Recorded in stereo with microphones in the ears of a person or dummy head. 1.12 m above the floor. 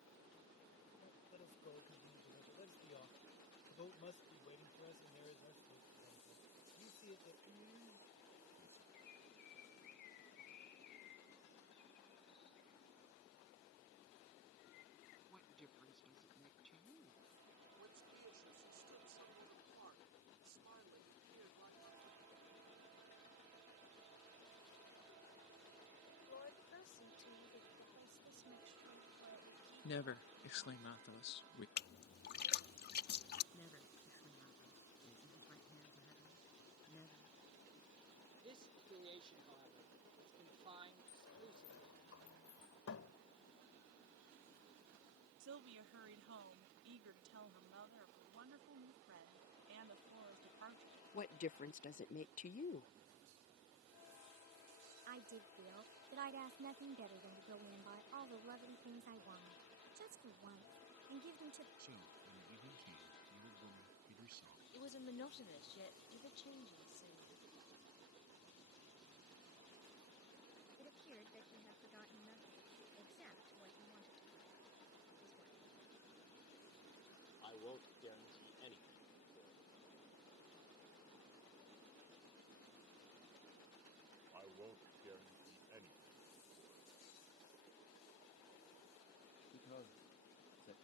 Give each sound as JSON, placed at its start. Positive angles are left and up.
{"t": 1.0, "sound": "a man speaking", "side_deg": 40}
{"t": 7.4, "sound": "a man speaking", "side_deg": -10}
{"t": 8.9, "sound": "a bird", "side_deg": 65}
{"t": 15.3, "sound": "a woman speaking", "side_deg": 5}
{"t": 17.8, "sound": "a woman speaking", "side_deg": -80}
{"t": 26.3, "sound": "a woman speaking", "side_deg": 70}
{"t": 27.9, "sound": "a woman speaking", "side_deg": -75}
{"t": 29.8, "sound": "a woman speaking", "side_deg": 55}
{"t": 31.8, "sound": "a splash", "side_deg": 55}
{"t": 33.5, "sound": "a woman speaking", "side_deg": 15}
{"t": 38.4, "sound": "a man speaking", "side_deg": -25}
{"t": 41.1, "sound": "a sliding door", "side_deg": 85}
{"t": 45.4, "sound": "a woman speaking", "side_deg": -65}
{"t": 51.1, "sound": "a woman speaking", "side_deg": 40}
{"t": 55.1, "sound": "a woman speaking", "side_deg": -50}
{"t": 61.8, "sound": "a man speaking", "side_deg": -50}
{"t": 64.7, "sound": "a woman speaking", "side_deg": 55}
{"t": 70.8, "sound": "a woman speaking", "side_deg": 5}
{"t": 77.4, "sound": "a man speaking", "side_deg": 25}
{"t": 84.3, "sound": "a man speaking", "side_deg": -15}
{"t": 89.5, "sound": "a man speaking", "side_deg": 40}